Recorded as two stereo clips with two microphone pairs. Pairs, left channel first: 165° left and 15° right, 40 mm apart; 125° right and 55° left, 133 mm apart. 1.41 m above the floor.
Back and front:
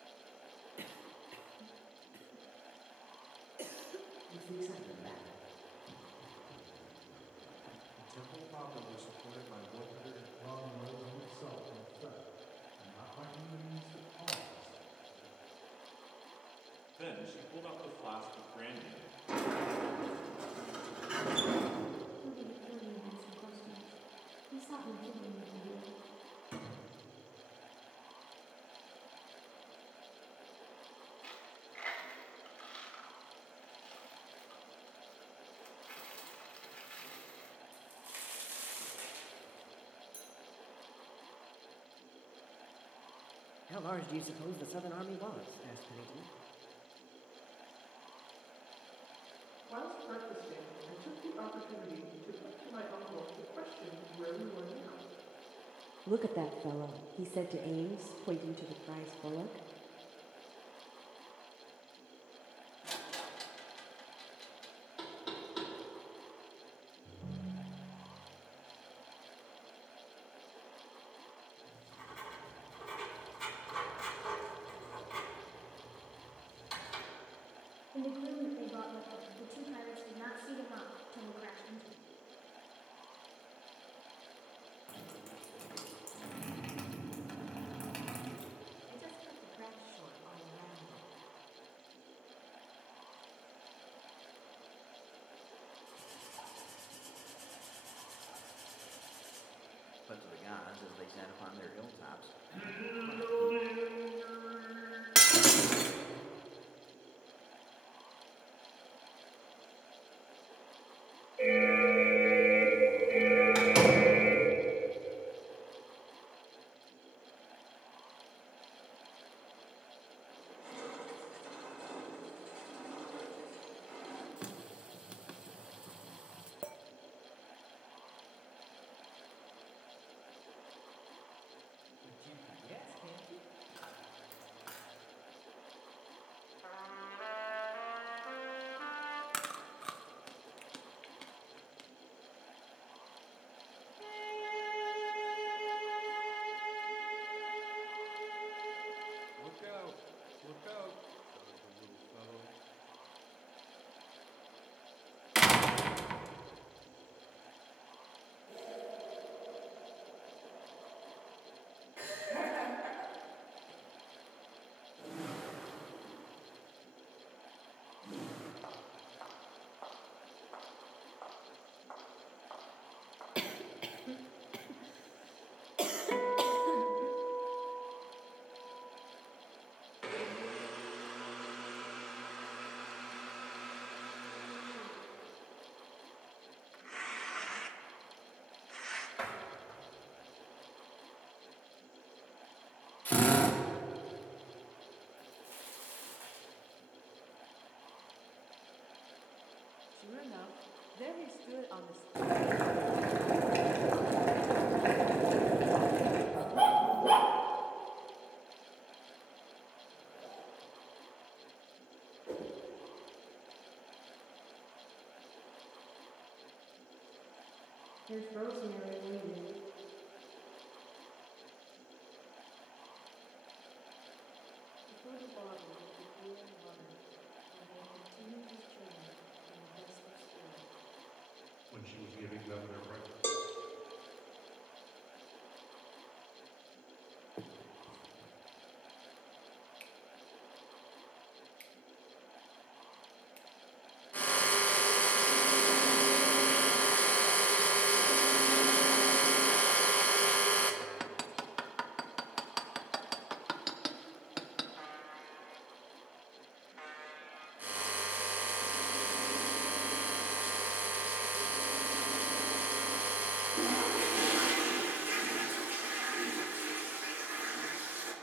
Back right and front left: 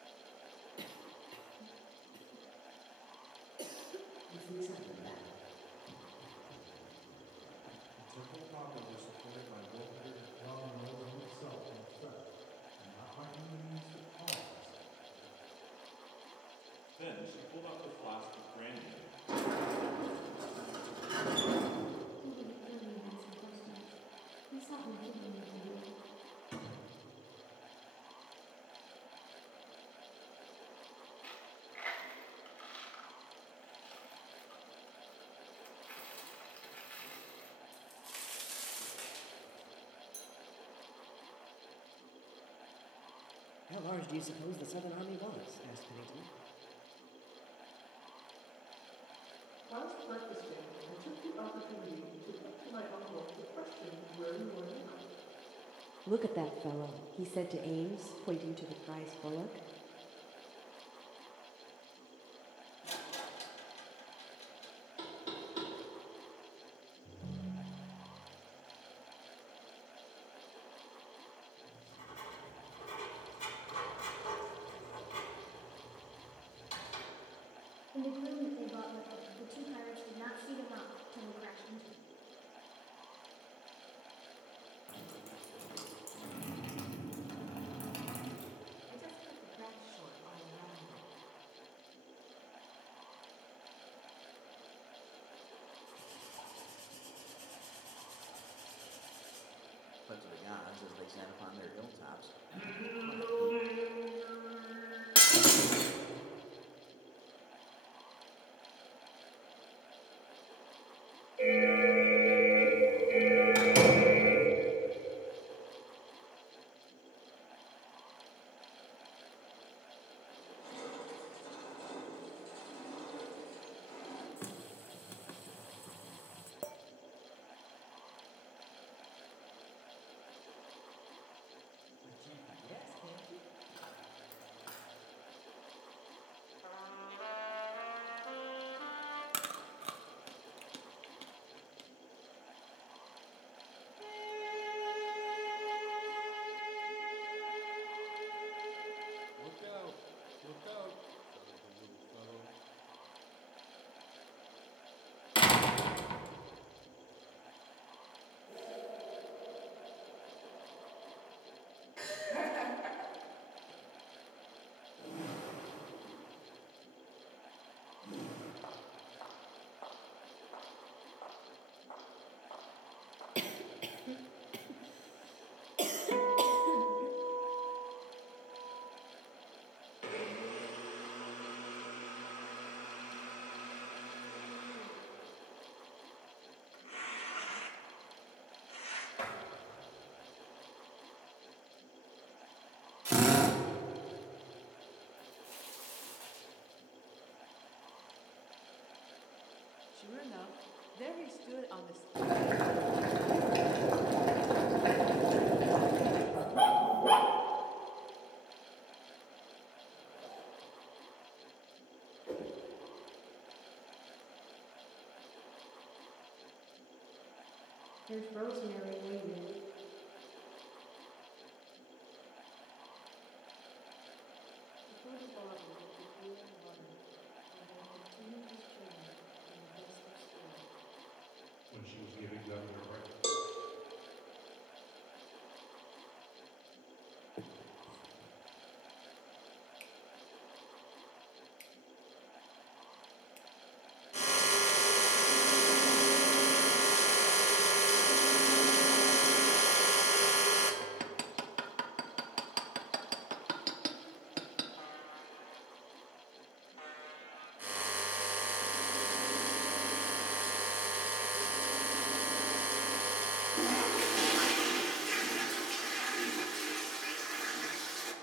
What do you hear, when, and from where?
0.8 s a cough: straight ahead, 1.0 m
4.3 s a man speaking: 80° right, 2.5 m
5.9 s footsteps: 145° right, 2.5 m; by 7.9 s 110° right, 4.5 m
8.0 s a man speaking: 75° left, 1.8 m
10.4 s a man speaking: 140° right, 1.9 m
14.3 s a camera shutter: 125° right, 0.5 m
17.0 s a man speaking: 105° right, 2.5 m
19.3 s a sliding door: 30° left, 1.0 m
22.2 s a woman speaking: 105° right, 1.5 m
26.5 s a thud: 40° right, 4 m
31.2 s a dropped coin: 165° left, 1.1 m
37.7 s a crack: 35° right, 2.5 m
40.1 s a clink: 25° left, 3.5 m
43.7 s a man speaking: 150° right, 0.6 m
49.7 s a woman speaking: 65° right, 4 m
56.1 s a woman speaking: 30° right, 0.5 m
62.8 s a rattle: 120° right, 1.2 m
65.0 s knocking: 70° left, 2 m
67.0 s a ringtone: 105° right, 1.8 m
71.7 s writing: 105° right, 4.5 m
77.9 s a woman speaking: straight ahead, 1.2 m
84.9 s dripping: 125° right, 1.8 m
88.9 s a woman speaking: 10° right, 1.6 m
95.9 s cutlery clinking: 105° right, 2.5 m
100.1 s a man speaking: 110° left, 0.9 m
102.5 s singing: 10° left, 3 m
105.2 s breaking glass: 90° right, 1.2 m
111.4 s an alarm: 60° left, 2 m
113.5 s a door slam: 55° left, 1.6 m
120.3 s crushing: 80° right, 3 m
124.4 s a running tap: 60° right, 0.6 m
126.6 s a clink: 15° left, 0.5 m
132.0 s a man speaking: 55° right, 1.5 m
133.7 s a dropped coin: 100° right, 1.6 m
136.6 s a trumpet: 170° right, 1.0 m
139.3 s chewing: 85° left, 0.6 m
144.0 s a violin: 120° left, 1.5 m
149.4 s a man speaking: 5° left, 0.7 m
155.3 s a door slam: 95° right, 0.7 m
158.5 s an explosion: 20° right, 3 m
162.0 s laughter: 40° right, 3 m
165.0 s a whoosh: 110° right, 1.2 m
168.6 s footsteps: 110° right, 1.5 m; by 173.2 s 120° right, 4 m
173.3 s a cough: 45° left, 0.8 m
176.1 s a guitar: 85° left, 0.7 m
180.0 s a blender: 110° right, 1.1 m
186.7 s tearing paper: 120° right, 0.8 m
189.2 s a door slam: 105° right, 4 m
193.1 s a drill: 120° left, 1.1 m
195.2 s a crack: 15° right, 4 m
199.9 s a woman speaking: 35° right, 0.9 m
202.2 s boiling: straight ahead, 1.0 m
206.3 s a dog barking: 50° right, 1.9 m
209.9 s a zipper: 120° left, 1.5 m
212.3 s a whoosh: 45° right, 2 m
218.1 s a woman speaking: 35° right, 1.7 m
224.9 s a woman speaking: straight behind, 1.1 m
231.7 s a man speaking: 110° right, 4 m
233.2 s a cowbell: 170° right, 0.9 m
237.4 s a finger snap: 140° right, 0.6 m
244.1 s a drill: 155° right, 0.9 m
250.8 s hammering: 65° left, 0.5 m
254.8 s a buzzer: 90° right, 1.1 m
257.6 s a drill: 15° right, 0.9 m
263.5 s a toilet flushing: 35° right, 1.1 m